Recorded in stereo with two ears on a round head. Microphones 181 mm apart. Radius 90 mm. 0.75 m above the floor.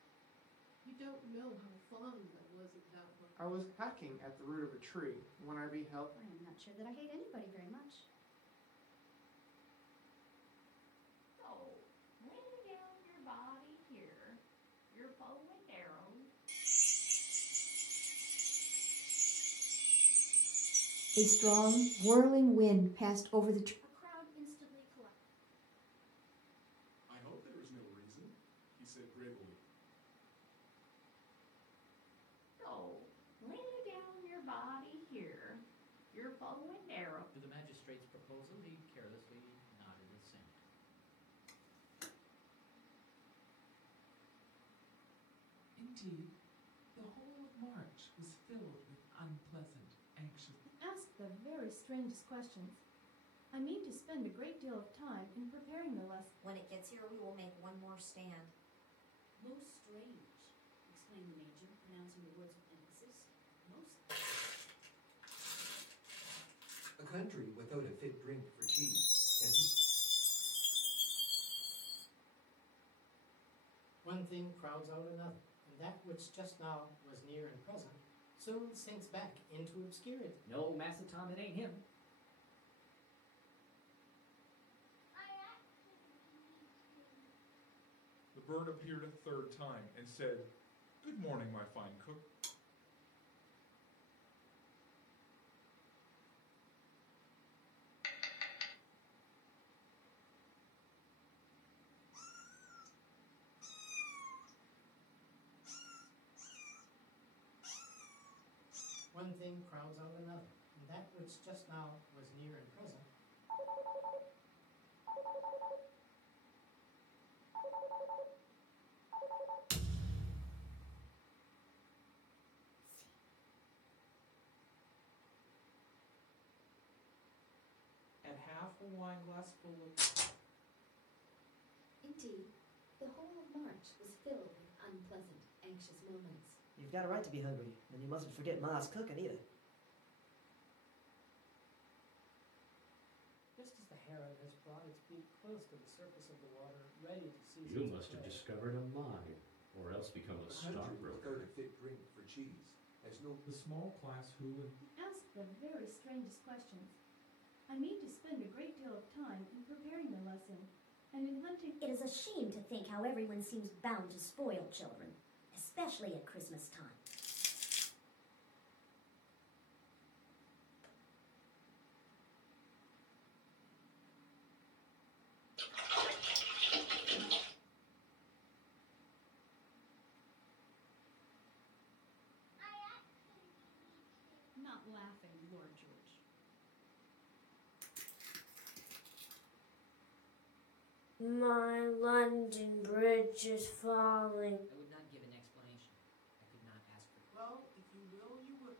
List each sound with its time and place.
0.8 s a woman speaking: 35° right (ahead or behind), 0.7 m; by 3.3 s 60° right (ahead or behind), 1.7 m
3.4 s a man speaking: 5° right (ahead or behind), 0.9 m
6.2 s a woman speaking: centre (ahead or behind), 0.8 m
11.4 s a woman speaking: 35° left (ahead or behind), 1.0 m
16.5 s a drill: 15° right (ahead or behind), 0.7 m
21.2 s a woman speaking: 15° right (ahead or behind), 0.5 m
23.8 s a woman speaking: 20° right (ahead or behind), 0.8 m
27.1 s a man speaking: 60° right (ahead or behind), 1.2 m
32.6 s a woman speaking: 45° left (ahead or behind), 1.3 m
37.3 s a man speaking: 40° left (ahead or behind), 0.7 m
41.5 s a camera shutter: 65° left (ahead or behind), 1.6 m
45.8 s a woman speaking: 70° right (ahead or behind), 1.7 m
50.6 s a woman speaking: 20° right (ahead or behind), 0.7 m
56.4 s a woman speaking: 45° right (ahead or behind), 1.9 m
59.4 s a woman speaking: 45° right (ahead or behind), 1.5 m
64.1 s crushing: 25° left (ahead or behind), 1.6 m
67.0 s a man speaking: 25° right (ahead or behind), 2 m
68.6 s a chime: 65° left (ahead or behind), 1.3 m
74.0 s a man speaking: 30° left (ahead or behind), 1.3 m
80.5 s a man speaking: 10° left (ahead or behind), 0.8 m
85.1 s a child speaking: 85° left, 1.6 m
88.3 s a man speaking: 40° left (ahead or behind), 0.7 m
92.4 s chewing: 45° right (ahead or behind), 1.4 m
98.0 s tapping: 80° left, 0.8 m
102.1 s a cat meowing: 55° left (ahead or behind), 2.0 m
109.1 s a man speaking: 15° right (ahead or behind), 1.1 m
113.5 s a phone ringing: 25° right (ahead or behind), 0.8 m
119.7 s a thud: 65° right (ahead or behind), 0.8 m
122.8 s whispering: 5° left (ahead or behind), 0.7 m
128.2 s a woman speaking: 45° left (ahead or behind), 1.6 m
130.0 s tearing paper: 55° left (ahead or behind), 1.0 m
132.0 s a woman speaking: 30° right (ahead or behind), 2 m
136.8 s a man speaking: 30° right (ahead or behind), 0.7 m
143.6 s a man speaking: 15° left (ahead or behind), 0.7 m
147.7 s a man speaking: 65° right (ahead or behind), 1.7 m
150.5 s a man speaking: 20° right (ahead or behind), 1.4 m
153.4 s a man speaking: 35° left (ahead or behind), 2 m
154.8 s a woman speaking: 35° right (ahead or behind), 0.9 m
161.8 s a woman speaking: 10° left (ahead or behind), 0.8 m
167.1 s crushing: 35° left (ahead or behind), 0.5 m
170.8 s tapping: 60° left (ahead or behind), 1.4 m
175.6 s a splash: 55° right (ahead or behind), 1.8 m
182.6 s a child speaking: 55° right (ahead or behind), 1.5 m
184.6 s a woman speaking: 30° right (ahead or behind), 0.7 m
187.8 s a crack: 25° right (ahead or behind), 1.0 m
191.2 s singing: 50° left (ahead or behind), 0.6 m
194.7 s a man speaking: 60° left (ahead or behind), 1.3 m
197.3 s a woman speaking: 25° right (ahead or behind), 2.5 m